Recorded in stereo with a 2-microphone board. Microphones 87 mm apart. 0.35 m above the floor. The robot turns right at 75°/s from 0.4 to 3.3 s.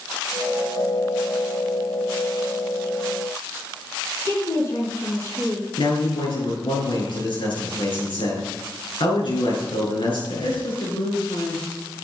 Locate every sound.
4.2 s a woman speaking: 35° left (ahead or behind), 4 m
5.8 s a man speaking: 70° left (ahead or behind), 5.5 m
10.4 s a woman speaking: 65° left (ahead or behind), 4 m